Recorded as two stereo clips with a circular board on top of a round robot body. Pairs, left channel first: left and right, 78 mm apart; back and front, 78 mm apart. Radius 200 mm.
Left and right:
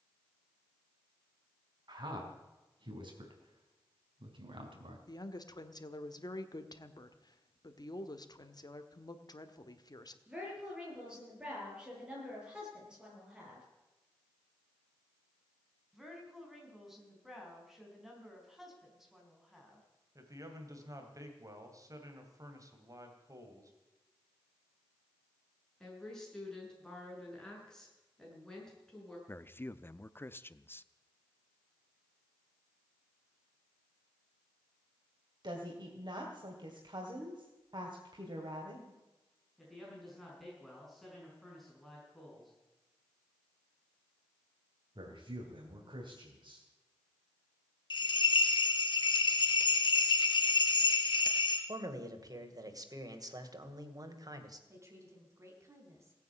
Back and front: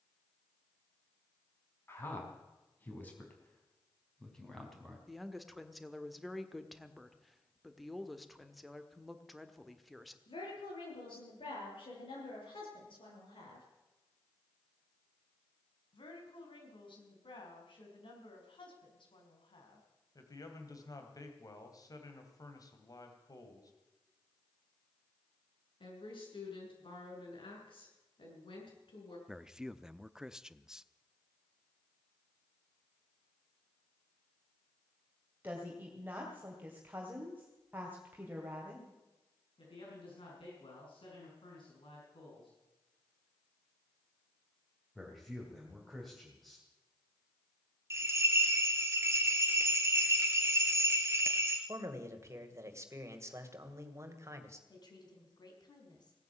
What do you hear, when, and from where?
1.9 s a man speaking: 120° right, 4.5 m; by 5.0 s 90° right, 4 m
5.1 s a woman speaking: 90° left, 1.8 m
10.3 s a woman speaking: 170° right, 9 m
15.9 s a woman speaking: 175° right, 5.5 m
20.1 s a man speaking: 135° right, 2.5 m
25.8 s a woman speaking: 175° left, 6 m
29.3 s a man speaking: 75° left, 0.9 m
35.4 s a woman speaking: 65° right, 2.5 m
39.6 s a man speaking: straight behind, 5.5 m
45.0 s a man speaking: 90° right, 3 m
47.9 s a bell: 60° left, 1.7 m
51.7 s a man speaking: 55° right, 2.5 m
54.7 s a woman speaking: 145° right, 4.5 m